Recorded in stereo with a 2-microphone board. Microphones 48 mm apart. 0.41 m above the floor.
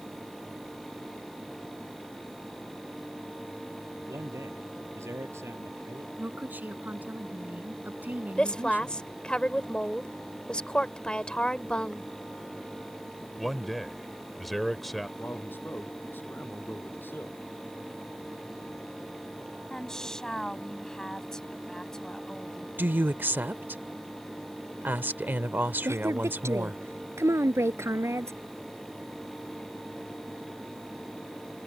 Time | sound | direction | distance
4.1 | a man speaking | 70° right (ahead or behind) | ?
6.2 | a woman speaking | 40° right (ahead or behind) | ?
8.4 | a woman speaking | 20° left (ahead or behind) | ?
13.4 | a man speaking | centre (ahead or behind) | ?
15.2 | a man speaking | 45° left (ahead or behind) | ?
19.7 | a woman speaking | 10° left (ahead or behind) | ?
22.8 | a woman speaking | 45° right (ahead or behind) | ?
25.9 | a woman speaking | 75° right (ahead or behind) | ?